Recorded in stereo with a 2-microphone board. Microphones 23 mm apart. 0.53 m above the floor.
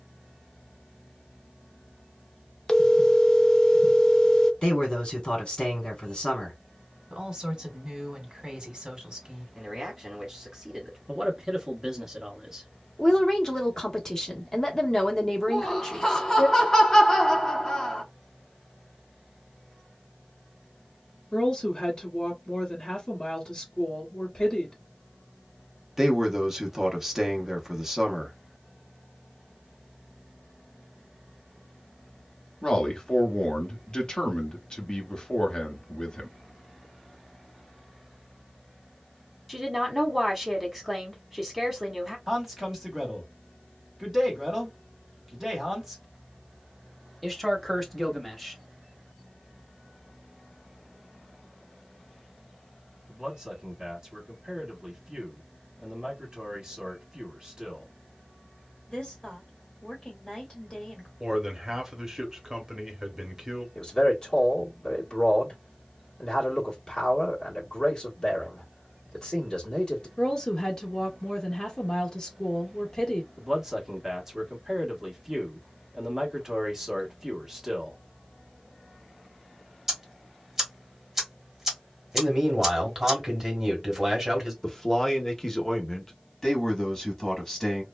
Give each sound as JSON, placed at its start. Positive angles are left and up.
{"t": 2.7, "sound": "a phone ringing", "side_deg": 25, "distance_m": 0.5}
{"t": 4.6, "sound": "a man speaking", "side_deg": 50, "distance_m": 1.4}
{"t": 7.1, "sound": "a woman speaking", "side_deg": -40, "distance_m": 1.4}
{"t": 9.6, "sound": "a man speaking", "side_deg": -30, "distance_m": 1.4}
{"t": 11.1, "sound": "a man speaking", "side_deg": -20, "distance_m": 0.6}
{"t": 13.0, "sound": "a woman speaking", "side_deg": 25, "distance_m": 0.9}
{"t": 15.5, "sound": "laughter", "side_deg": 20, "distance_m": 0.8}
{"t": 21.3, "sound": "a woman speaking", "side_deg": 30, "distance_m": 1.2}
{"t": 26.0, "sound": "a man speaking", "side_deg": -15, "distance_m": 0.6}
{"t": 32.6, "sound": "a man speaking", "side_deg": 35, "distance_m": 0.9}
{"t": 39.5, "sound": "a woman speaking", "side_deg": -10, "distance_m": 0.9}
{"t": 42.3, "sound": "a man speaking", "side_deg": -5, "distance_m": 1.4}
{"t": 47.2, "sound": "a man speaking", "side_deg": 5, "distance_m": 0.7}
{"t": 53.1, "sound": "a man speaking", "side_deg": -35, "distance_m": 1.8}
{"t": 58.9, "sound": "a woman speaking", "side_deg": 20, "distance_m": 1.3}
{"t": 61.2, "sound": "a man speaking", "side_deg": -25, "distance_m": 0.9}
{"t": 63.8, "sound": "a man speaking", "side_deg": 35, "distance_m": 1.0}
{"t": 70.2, "sound": "a woman speaking", "side_deg": 25, "distance_m": 0.7}
{"t": 73.4, "sound": "a man speaking", "side_deg": -20, "distance_m": 0.9}
{"t": 79.9, "sound": "ticking", "side_deg": -15, "distance_m": 1.3}
{"t": 82.1, "sound": "a man speaking", "side_deg": -20, "distance_m": 1.3}
{"t": 84.6, "sound": "a man speaking", "side_deg": 25, "distance_m": 0.7}
{"t": 86.4, "sound": "a man speaking", "side_deg": 20, "distance_m": 1.0}